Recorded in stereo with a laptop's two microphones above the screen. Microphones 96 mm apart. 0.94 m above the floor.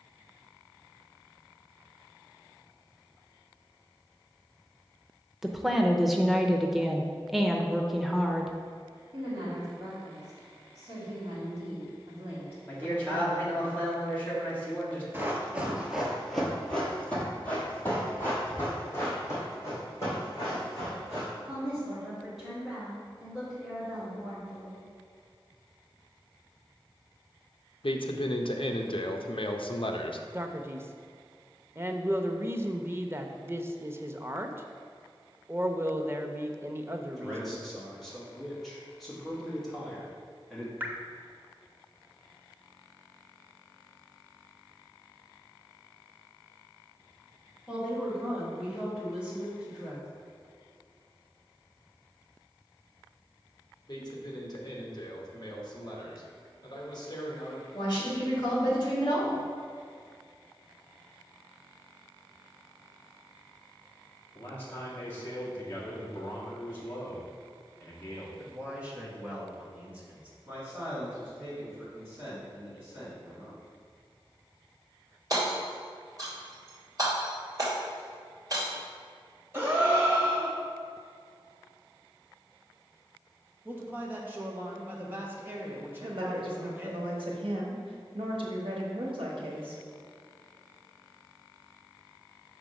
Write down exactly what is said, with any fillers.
The planet is united again and working hard. In an average broadcast, thirty nineteen of late. My dear child, I know a flail under a shirt when I see one. Just Calmness, Lord Rufford turned round and looked at Arabella mournfully. Bates had been into Annandale to mail some letters. Socrates. And will the reason be that this is his art? Or will there be any other reason? Francis saw herself rich, superbly attired, and it... While they were gone, we helped Elizabeth to dress. Bates had been into Annandale to mail some letters, and I was staring out at... Why should we be recalled by the dream at all? Last time they sailed together, the barometer was low, and a gale. But why should I dwell upon the incidents? My silence was taken for consent, and the descent went on. Multiply that shoreline by the vast area which had that is not for the likes of him, nor to be read in bird's eye case.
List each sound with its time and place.
5.4 s a woman speaking: centre (ahead or behind), 0.6 m
9.1 s a woman speaking: 30° right (ahead or behind), 2.5 m
12.7 s a man speaking: 20° left (ahead or behind), 1.5 m
15.1 s running footsteps: 25° right (ahead or behind), 1.1 m; by 21.3 s 35° left (ahead or behind), 4 m
21.4 s a woman speaking: 5° right (ahead or behind), 1.8 m
27.8 s a man speaking: 65° left (ahead or behind), 0.5 m
30.3 s a man speaking: 25° right (ahead or behind), 0.6 m
37.2 s a man speaking: centre (ahead or behind), 1.4 m
40.8 s dripping: 20° right (ahead or behind), 0.6 m
47.7 s a woman speaking: 10° right (ahead or behind), 2 m
53.9 s a man speaking: 45° left (ahead or behind), 1.2 m
57.7 s a woman speaking: 45° left (ahead or behind), 2.0 m
64.3 s a man speaking: 25° left (ahead or behind), 1.4 m
68.4 s a man speaking: 15° right (ahead or behind), 1.1 m
70.5 s a man speaking: 15° right (ahead or behind), 2 m
75.3 s hammering: 45° right (ahead or behind), 2.0 m
79.5 s a gasp: 25° right (ahead or behind), 1.3 m
83.7 s a man speaking: 25° right (ahead or behind), 0.9 m
86.0 s a woman speaking: 65° right (ahead or behind), 1.3 m